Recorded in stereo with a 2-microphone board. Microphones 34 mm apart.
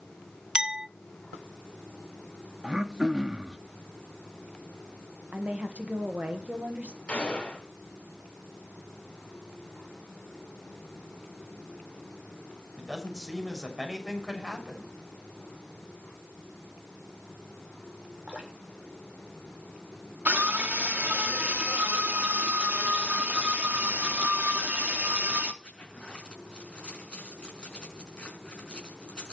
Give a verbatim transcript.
And they have to go away, you'll understand? It doesn't seem as if anything could happen.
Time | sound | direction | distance
0.6 | a clink | 20° right (ahead or behind) | 0.5 m
2.6 | throat clearing | 25° right (ahead or behind) | 1.0 m
5.3 | a woman speaking | 50° right (ahead or behind) | 1.5 m
7.1 | a gunshot | 30° left (ahead or behind) | 5.5 m
12.8 | a man speaking | 15° right (ahead or behind) | 6.5 m
18.3 | dripping | 40° right (ahead or behind) | 4.5 m
20.2 | a scream | 55° right (ahead or behind) | 2.5 m
25.6 | a zipper | 30° left (ahead or behind) | 5 m